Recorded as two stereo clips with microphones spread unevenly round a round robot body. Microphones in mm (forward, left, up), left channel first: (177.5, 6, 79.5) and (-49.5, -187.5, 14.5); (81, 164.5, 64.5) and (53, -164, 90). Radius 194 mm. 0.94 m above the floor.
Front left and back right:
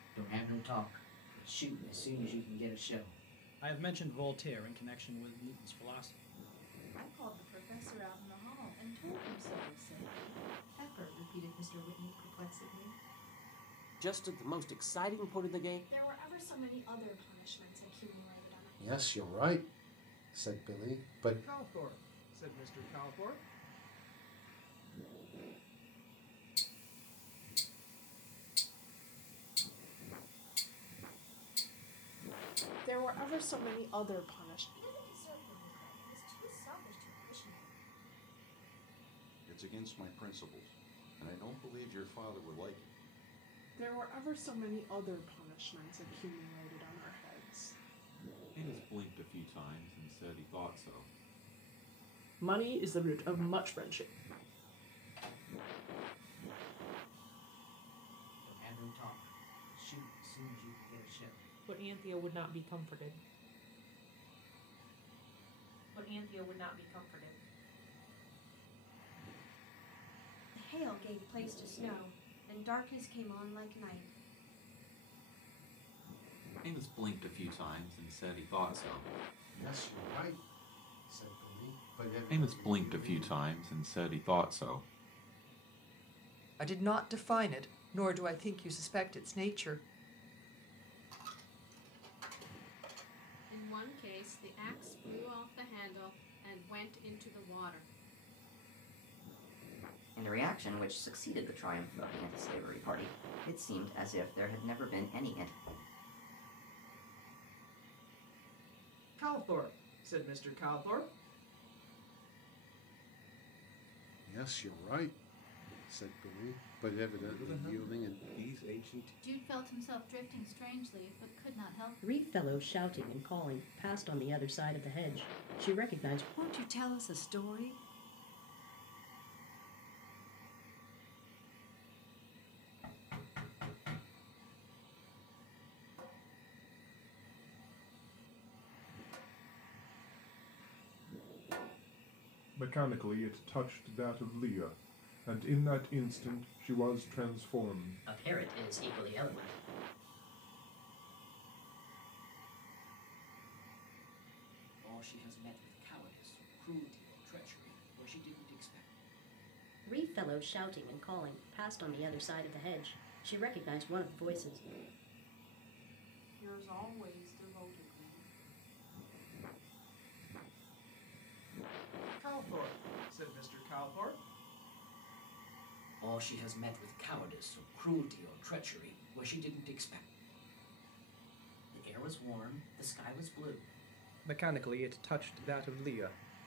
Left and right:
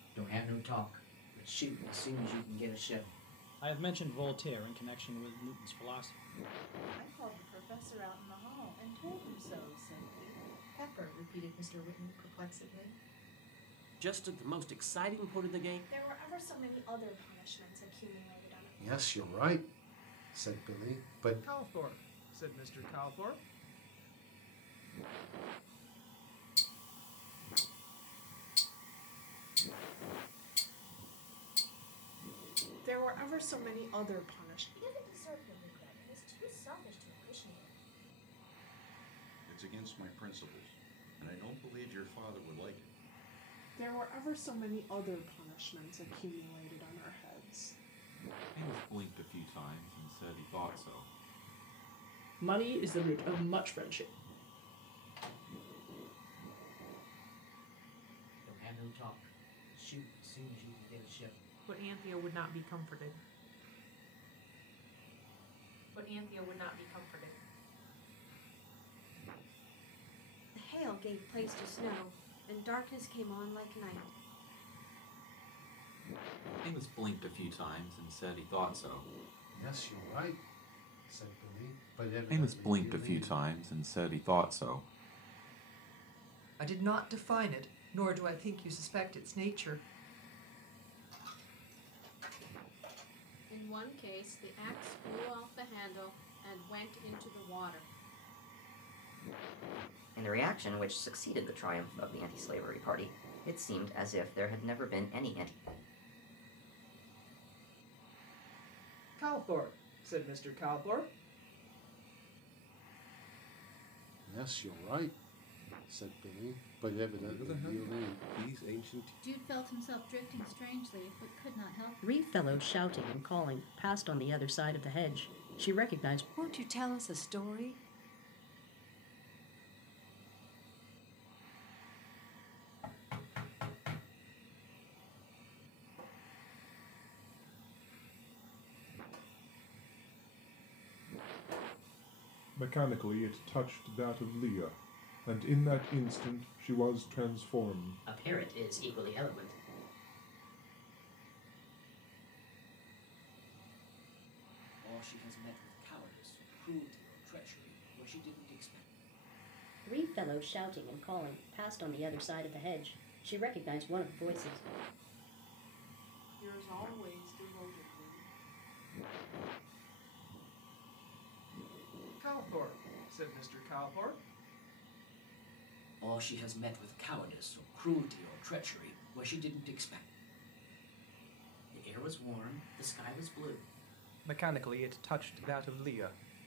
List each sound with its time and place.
0.1 s a man speaking: 45° left, 2.5 m; by 3.2 s 85° left, 1.7 m
3.6 s a man speaking: 65° left, 0.7 m
7.0 s a woman speaking: 165° right, 1.0 m
10.7 s a woman speaking: 50° left, 3 m
14.0 s a man speaking: 45° right, 0.7 m
15.9 s a woman speaking: 65° left, 3 m
18.8 s a man speaking: 85° right, 0.9 m
21.4 s a woman speaking: 100° left, 0.6 m
26.6 s ticking: 75° left, 3.5 m
32.9 s a woman speaking: 40° right, 1.0 m
34.8 s a woman speaking: 60° left, 3.5 m
39.5 s a man speaking: 40° right, 1.1 m
43.8 s a woman speaking: 155° left, 0.8 m
48.5 s a man speaking: 75° left, 1.0 m
52.4 s a woman speaking: 120° right, 0.8 m
55.2 s a microwave: 75° left, 1.7 m
58.5 s a man speaking: 55° left, 2.5 m
61.7 s a woman speaking: 105° right, 0.7 m
66.0 s a woman speaking: 55° left, 3.5 m
70.5 s a woman speaking: 80° left, 1.4 m
76.6 s a man speaking: 40° left, 1.6 m
79.5 s a man speaking: 50° left, 2.5 m
82.3 s a man speaking: 175° right, 0.5 m
86.6 s a woman speaking: 55° right, 1.1 m
91.1 s a dropped coin: 160° right, 1.3 m
93.5 s a woman speaking: 40° left, 1.6 m
100.2 s a man speaking: 80° left, 1.2 m
105.6 s knocking: 65° left, 3.5 m
109.2 s a woman speaking: 175° right, 0.7 m
114.3 s a man speaking: 20° right, 0.7 m
117.2 s a man speaking: 70° left, 0.6 m
119.2 s a woman speaking: 35° left, 1.0 m
122.0 s a woman speaking: 105° left, 0.5 m
126.4 s a woman speaking: straight ahead, 0.7 m
132.8 s knocking: 105° left, 1.3 m
136.0 s a cupboard door: 140° right, 0.5 m
142.6 s a man speaking: 135° left, 0.5 m
148.1 s a man speaking: 60° left, 3 m
154.8 s a man speaking: 65° left, 2 m
159.9 s a woman speaking: 165° right, 0.8 m
166.4 s a woman speaking: 70° left, 3.5 m
172.2 s a woman speaking: 45° left, 2.5 m
176.0 s a man speaking: 55° left, 1.8 m
181.7 s a man speaking: 65° left, 2.5 m
184.2 s a man speaking: 85° right, 0.7 m